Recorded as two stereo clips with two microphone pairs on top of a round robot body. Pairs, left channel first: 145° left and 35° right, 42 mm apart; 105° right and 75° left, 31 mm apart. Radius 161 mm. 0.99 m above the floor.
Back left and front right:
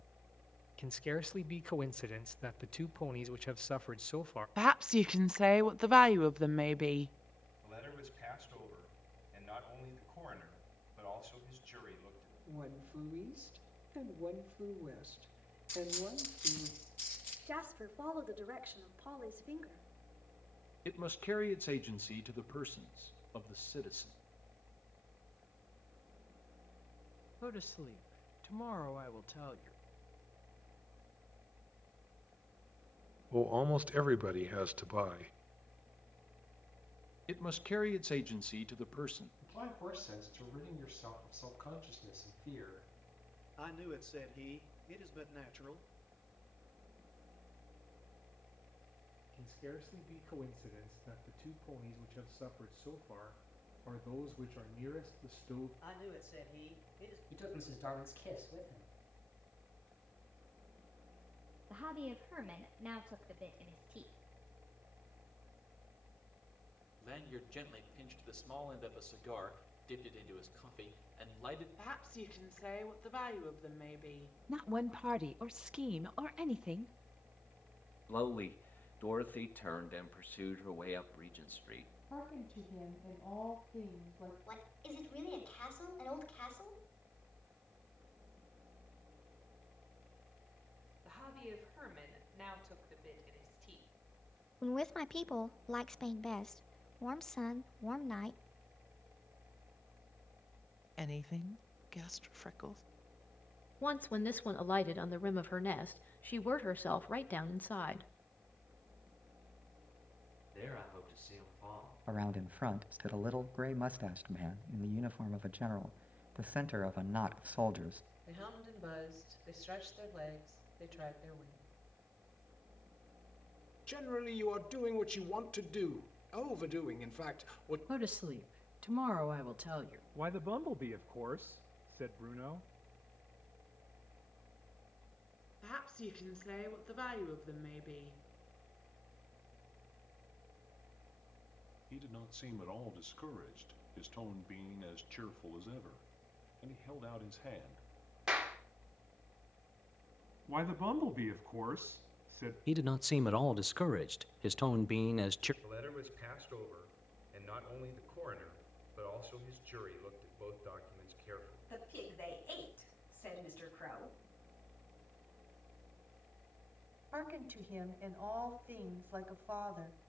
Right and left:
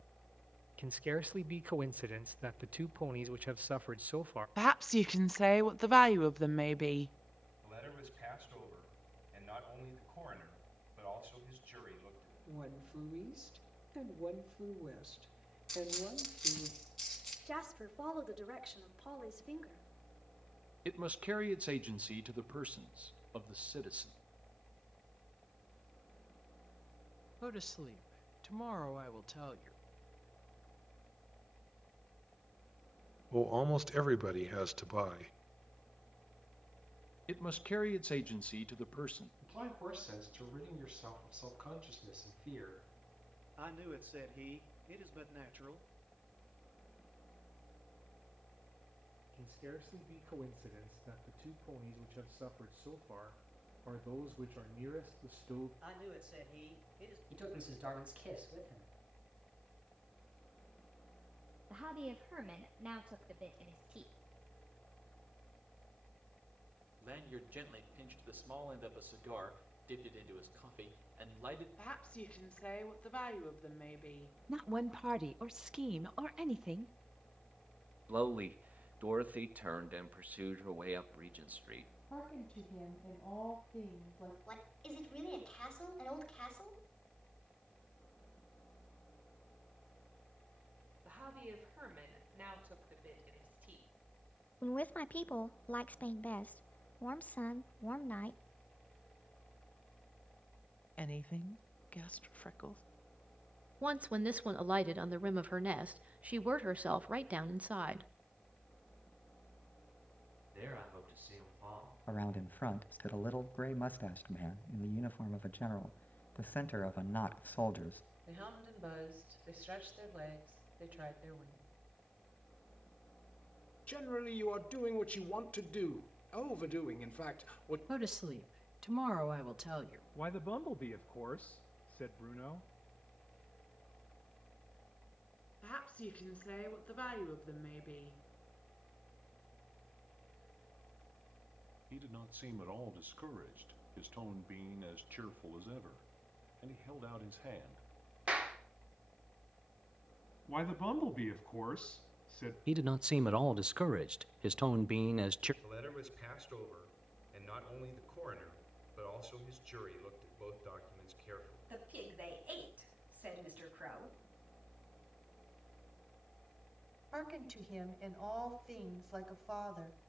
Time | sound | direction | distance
0.8 | a man speaking | 75° left | 0.8 m
4.6 | a woman speaking | 10° right | 0.5 m
7.6 | a man speaking | 55° left | 8.5 m
12.5 | a woman speaking | 20° left | 3.5 m
15.7 | a dropped coin | straight behind | 3.5 m
17.5 | a woman speaking | 15° left | 3 m
20.9 | a man speaking | 110° left | 1.7 m
27.4 | a woman speaking | 175° left | 1.0 m
33.3 | a man speaking | 5° left | 1.1 m
37.3 | a man speaking | 150° right | 1.0 m
39.4 | a man speaking | 135° left | 7.5 m
43.6 | a man speaking | 70° left | 2.5 m
49.3 | a man speaking | 75° left | 2 m
55.8 | a man speaking | 135° left | 5.5 m
57.3 | a man speaking | 125° left | 7 m
61.7 | a woman speaking | 25° left | 1.9 m
67.0 | a man speaking | 70° left | 4 m
71.8 | a woman speaking | 160° right | 3 m
74.5 | a woman speaking | 20° left | 0.9 m
78.1 | a man speaking | 100° left | 1.6 m
82.1 | a woman speaking | 155° right | 6.5 m
84.5 | a woman speaking | 175° right | 7.5 m
91.0 | a woman speaking | 45° left | 5 m
94.6 | a woman speaking | 130° right | 0.9 m
101.0 | a woman speaking | 110° right | 0.8 m
103.8 | a woman speaking | 100° left | 1.4 m
110.5 | a man speaking | 85° left | 8.5 m
112.1 | a man speaking | 80° right | 1.2 m
118.3 | a woman speaking | 50° left | 7 m
123.9 | a man speaking | 150° right | 2 m
127.9 | a woman speaking | 15° left | 1.4 m
130.2 | a man speaking | 55° right | 0.7 m
135.6 | a woman speaking | 150° right | 4 m
141.9 | a man speaking | 75° left | 1.7 m
148.3 | a clap | 35° left | 2.5 m
150.5 | a man speaking | 40° right | 1.4 m
152.7 | a man speaking | 40° left | 0.8 m
155.6 | a man speaking | 10° left | 6.5 m
161.7 | a woman speaking | 105° left | 8.5 m
167.1 | a woman speaking | 5° left | 4 m